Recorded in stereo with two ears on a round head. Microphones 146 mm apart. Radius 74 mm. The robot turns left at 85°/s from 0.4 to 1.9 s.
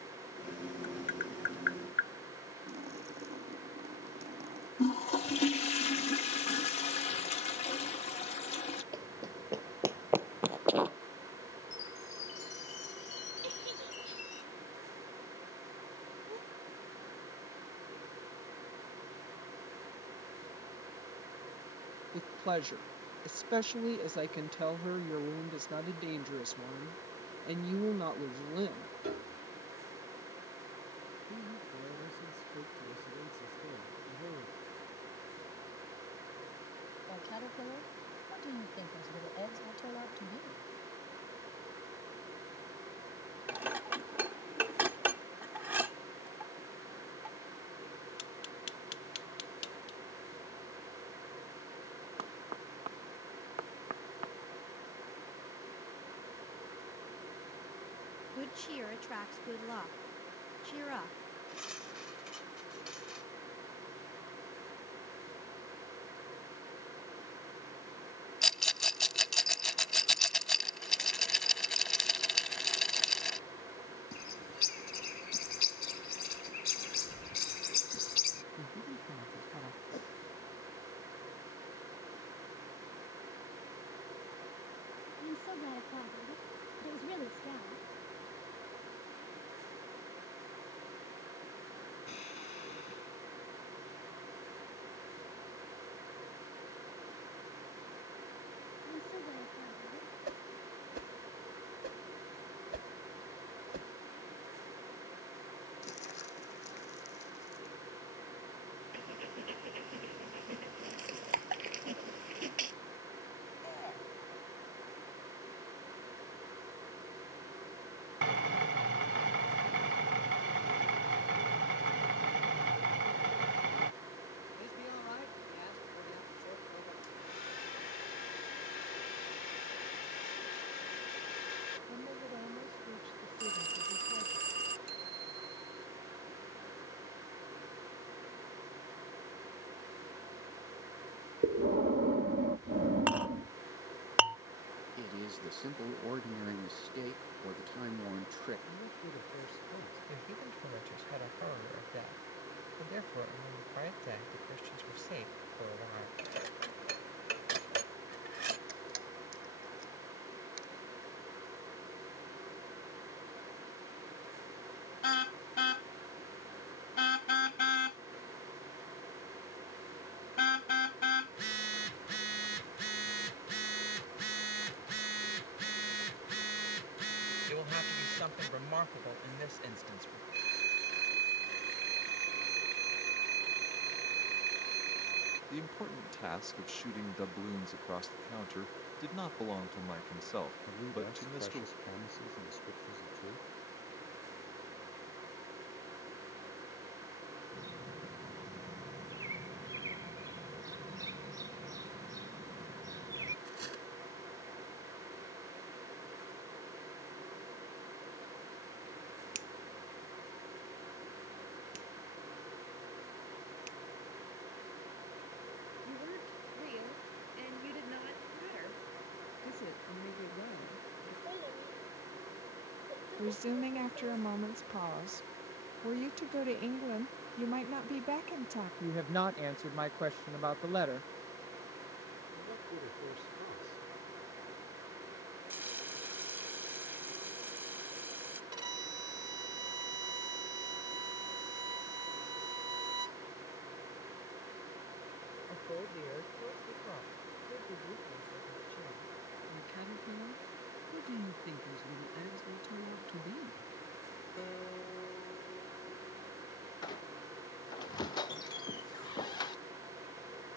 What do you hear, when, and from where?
0.8 s tapping: 30° left (ahead or behind); by 2.1 s 55° left (ahead or behind)
2.7 s a splash: 45° right (ahead or behind)
4.8 s a toilet flushing: 40° left (ahead or behind)
8.9 s running footsteps: 25° right (ahead or behind); by 11.0 s 10° right (ahead or behind)
11.7 s a chime: 50° left (ahead or behind)
13.4 s a giggle: 80° right
16.3 s a gasp: 40° right (ahead or behind)
22.1 s a woman speaking: 30° right (ahead or behind)
29.0 s a piano: 65° right (ahead or behind)
31.3 s a man speaking: 40° right (ahead or behind)
37.1 s a woman speaking: 25° left (ahead or behind)
43.5 s dishes clattering: 10° right (ahead or behind)
48.2 s tapping: 70° left (ahead or behind)
52.2 s knocking: 40° right (ahead or behind)
58.3 s a woman speaking: 5° left (ahead or behind)
61.5 s cutlery clinking: 5° right (ahead or behind)
68.4 s a rattle: 5° left (ahead or behind)
74.1 s a bird: 65° left (ahead or behind)
78.6 s a man speaking: 15° right (ahead or behind)
79.9 s a whoosh: 50° left (ahead or behind)
85.2 s a woman speaking: 35° left (ahead or behind)
92.1 s an explosion: 40° left (ahead or behind)
98.8 s a woman speaking: 35° left (ahead or behind)
100.3 s a whoosh: 70° right (ahead or behind)
105.8 s crumpling: 45° left (ahead or behind)
108.9 s breathing: 55° right (ahead or behind)
113.6 s a shout: 15° left (ahead or behind)
118.2 s a drill: 80° right
124.5 s a man speaking: 50° left (ahead or behind)
127.0 s a hair dryer: 50° left (ahead or behind)
131.9 s a woman speaking: 35° right (ahead or behind)
133.4 s a phone ringing: 70° right (ahead or behind)
134.9 s a bicycle bell: 75° right (ahead or behind)
141.4 s breathing: 65° right (ahead or behind)
143.1 s a clink: 10° right (ahead or behind)
144.9 s a man speaking: 25° right (ahead or behind)
148.7 s a man speaking: 85° left
150.1 s a man speaking: 55° right (ahead or behind)
156.2 s dishes clattering: 60° right (ahead or behind)
158.7 s a camera shutter: 55° right (ahead or behind)
165.0 s a car horn: 65° left (ahead or behind)
171.2 s a phone buzzing: 70° right (ahead or behind)
177.5 s a woman speaking: 60° right (ahead or behind)
180.3 s a phone ringing: 85° right
185.5 s a man speaking: centre (ahead or behind)
190.7 s a man speaking: 40° left (ahead or behind)
197.5 s a bird: 20° right (ahead or behind)
203.4 s cutlery clinking: 75° right (ahead or behind)
209.3 s a finger snap: 50° right (ahead or behind)
215.8 s a woman speaking: 60° right (ahead or behind)
219.4 s a woman speaking: 75° left (ahead or behind)
221.2 s a child speaking: 20° right (ahead or behind)
223.2 s a woman speaking: 35° right (ahead or behind)
228.8 s a woman speaking: 20° right (ahead or behind)
232.3 s a man speaking: 75° right (ahead or behind)
235.5 s frying: 15° right (ahead or behind)
238.5 s a violin: 30° right (ahead or behind)
245.5 s a woman speaking: 10° left (ahead or behind)
249.5 s a woman speaking: 65° right (ahead or behind)
254.4 s a guitar: 15° left (ahead or behind)
256.8 s a squeak: 25° left (ahead or behind)